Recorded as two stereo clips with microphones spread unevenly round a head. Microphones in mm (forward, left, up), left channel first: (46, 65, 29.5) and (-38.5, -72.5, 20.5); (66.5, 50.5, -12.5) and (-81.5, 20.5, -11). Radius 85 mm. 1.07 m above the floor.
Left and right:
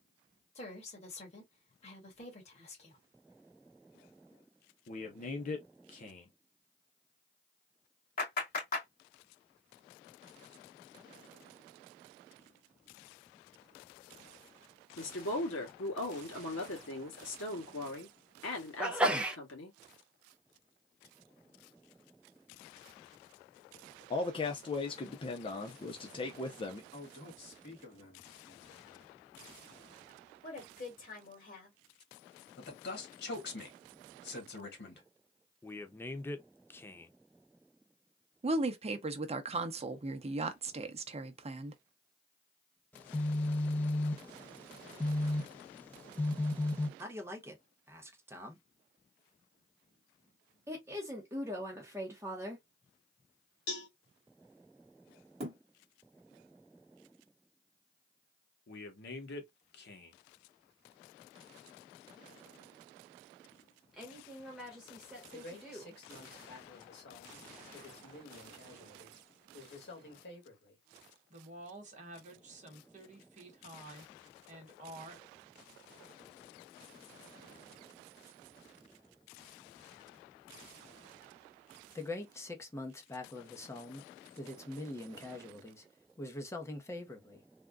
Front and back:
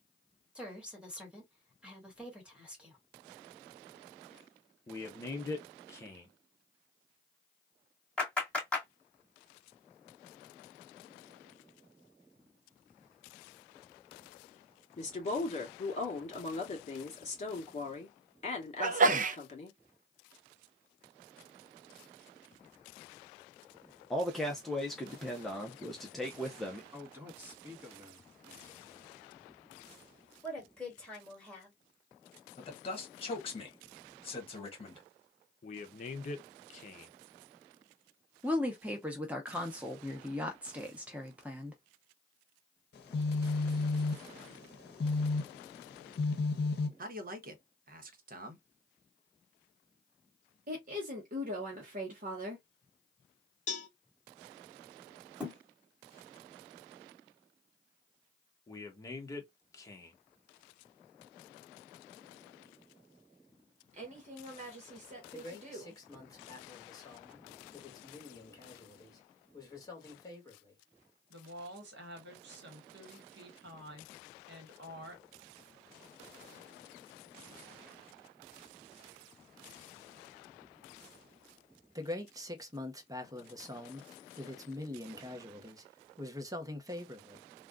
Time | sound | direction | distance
0.6 | a woman speaking | 110° left | 1.7 m
4.9 | a man speaking | 75° left | 0.7 m
8.2 | a clap | 95° left | 2.5 m
15.0 | a woman speaking | 60° left | 2.0 m
18.8 | a sneeze | 155° left | 0.6 m
24.1 | a man speaking | 100° left | 0.6 m
26.9 | a man speaking | 115° left | 2.0 m
30.4 | a woman speaking | 95° left | 2.5 m
32.6 | a man speaking | 60° left | 1.5 m
35.6 | a man speaking | 20° right | 0.5 m
38.4 | a woman speaking | 90° right | 0.6 m
42.9 | a phone buzzing | 25° right | 0.6 m
47.0 | a man speaking | 160° left | 0.9 m
50.7 | a woman speaking | 165° left | 0.8 m
53.7 | a cowbell | 45° left | 1.2 m
55.4 | a thud | 90° right | 1.0 m
58.7 | a man speaking | 80° left | 1.1 m
63.9 | a woman speaking | 150° left | 1.1 m
65.3 | a man speaking | 75° left | 1.9 m
71.3 | a woman speaking | 170° right | 1.2 m
82.0 | a man speaking | 130° left | 0.8 m